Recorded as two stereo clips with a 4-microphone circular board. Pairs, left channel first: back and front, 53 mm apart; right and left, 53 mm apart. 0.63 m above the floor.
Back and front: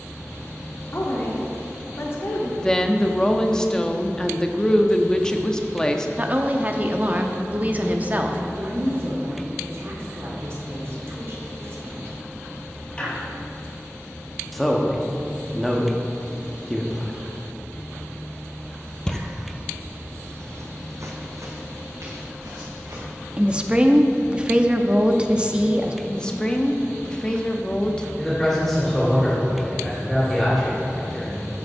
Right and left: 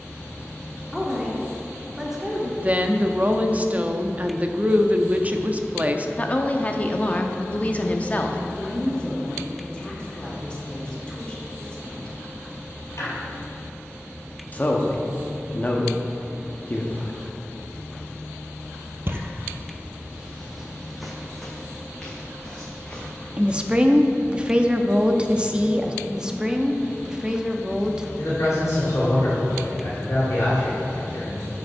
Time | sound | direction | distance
0.9 | a woman speaking | 170° left | 1.5 m
2.6 | a woman speaking | 120° left | 0.6 m
6.2 | a woman speaking | 45° right | 0.7 m
8.5 | a woman speaking | 20° right | 2 m
13.0 | a squeak | 115° right | 2.5 m
14.5 | a man speaking | 95° right | 0.9 m
19.1 | footsteps | 110° left | 0.9 m
23.4 | a woman speaking | 50° left | 0.6 m
26.0 | a woman speaking | 145° left | 0.6 m
28.2 | a man speaking | 105° right | 2.5 m